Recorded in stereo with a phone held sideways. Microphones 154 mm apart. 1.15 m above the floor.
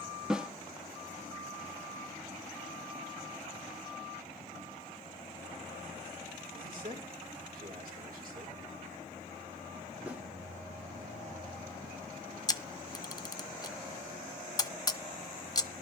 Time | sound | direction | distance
0.3 | a snare drum | 5° right (ahead or behind) | 1.1 m
6.5 | a man speaking | 70° right (ahead or behind) | 5.5 m
10.1 | a snare drum | 10° right (ahead or behind) | 3.5 m
12.5 | a camera shutter | 25° left (ahead or behind) | 0.9 m